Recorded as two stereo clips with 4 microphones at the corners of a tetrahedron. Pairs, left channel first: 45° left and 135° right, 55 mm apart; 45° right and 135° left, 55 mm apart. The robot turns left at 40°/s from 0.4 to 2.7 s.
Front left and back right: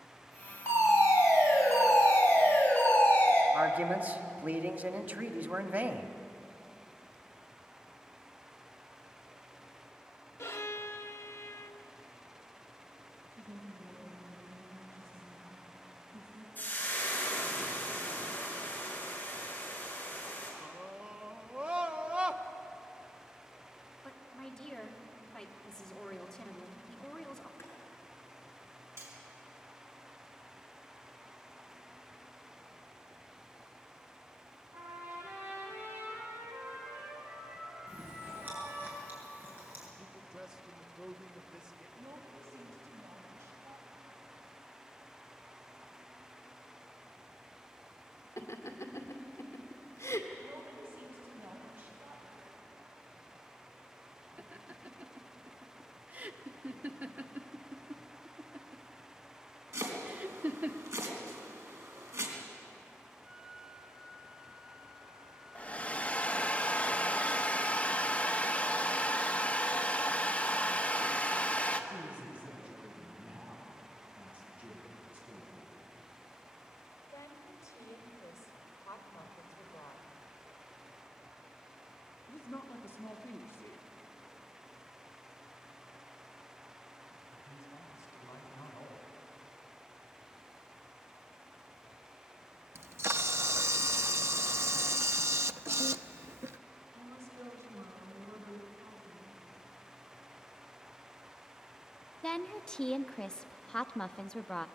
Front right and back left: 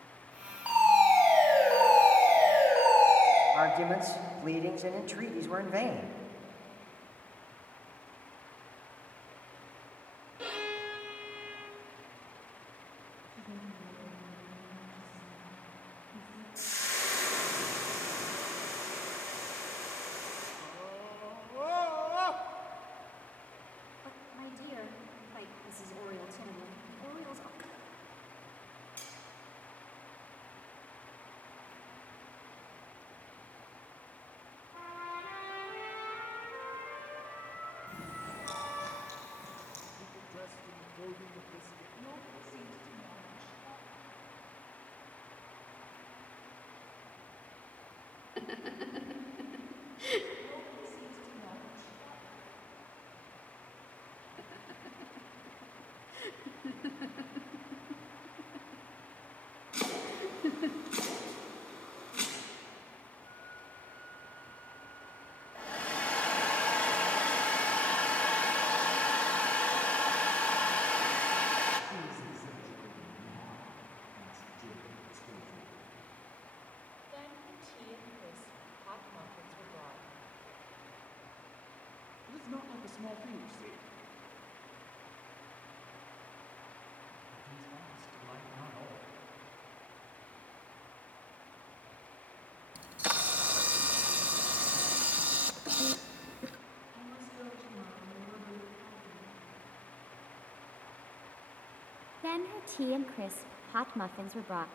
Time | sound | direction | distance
0.7 | a fire alarm | 70° left | 6.5 m
3.5 | a man speaking | 170° left | 1.3 m
10.4 | a violin | 65° left | 1.0 m
13.3 | a woman speaking | 110° right | 7.5 m
16.6 | frying | 15° right | 6 m
20.6 | a scream | 75° right | 1.3 m
24.0 | a woman speaking | 35° right | 2 m
27.6 | boiling | 5° left | 5.5 m
29.0 | cutlery clinking | 105° right | 4.5 m
34.7 | a trumpet | 100° right | 9.5 m
37.9 | chewing | 85° right | 6 m
40.0 | a man speaking | 65° right | 1.6 m
42.0 | a woman speaking | 120° right | 4.5 m
48.4 | laughter | 35° left | 2 m
50.4 | a woman speaking | 85° right | 5 m
54.4 | laughter | 80° right | 1.2 m
59.7 | chopping | 115° right | 3.5 m
63.2 | a flute | 75° right | 4.5 m
65.5 | a hair dryer | straight ahead | 1.2 m
71.9 | a man speaking | 75° right | 4.5 m
77.1 | a woman speaking | 35° left | 2.5 m
82.3 | a woman speaking | 50° left | 1.2 m
87.3 | a man speaking | 45° left | 3 m
92.8 | a camera shutter | 165° right | 0.6 m
96.9 | a woman speaking | 155° right | 4 m
102.2 | a woman speaking | 110° left | 0.6 m